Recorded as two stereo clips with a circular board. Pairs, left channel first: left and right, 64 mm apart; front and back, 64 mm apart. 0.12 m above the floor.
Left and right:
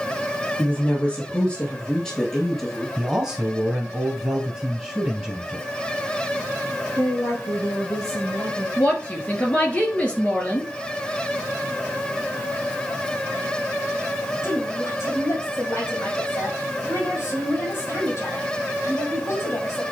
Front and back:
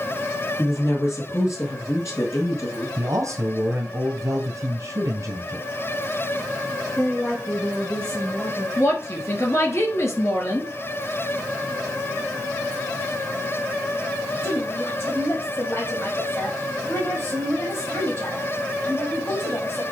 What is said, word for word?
He was never supposed to have reached the age of... He also wore an old velveteen shooting jacket. Very likely there will be some water. What do you think of my gig, Miss Morland? Do what? It looks so light and like itself. Can I go soon? We understand each other. And then we play together so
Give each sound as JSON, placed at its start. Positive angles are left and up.
{"t": 0.6, "sound": "a woman speaking", "azimuth_deg": 25, "distance_m": 3.0}
{"t": 3.0, "sound": "a man speaking", "azimuth_deg": -170, "distance_m": 2.5}
{"t": 7.0, "sound": "a woman speaking", "azimuth_deg": 50, "distance_m": 2.5}
{"t": 8.8, "sound": "a woman speaking", "azimuth_deg": 25, "distance_m": 2.5}
{"t": 14.4, "sound": "a woman speaking", "azimuth_deg": 40, "distance_m": 4.0}